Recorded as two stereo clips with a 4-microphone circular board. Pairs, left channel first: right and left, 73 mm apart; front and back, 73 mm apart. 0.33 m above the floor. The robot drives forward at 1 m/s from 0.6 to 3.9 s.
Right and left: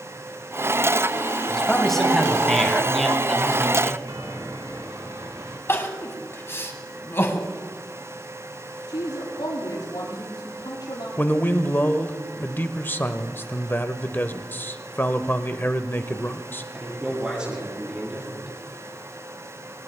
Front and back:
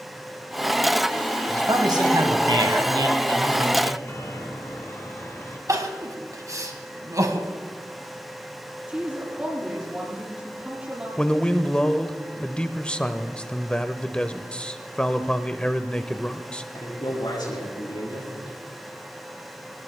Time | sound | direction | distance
1.5 | a man speaking | 175° right | 1.5 m
4.0 | a chime | 50° left | 2.5 m
5.7 | crying | 140° right | 1.7 m
8.9 | a woman speaking | 105° right | 8 m
11.2 | a man speaking | 65° right | 1.0 m
16.7 | a man speaking | 10° left | 7.5 m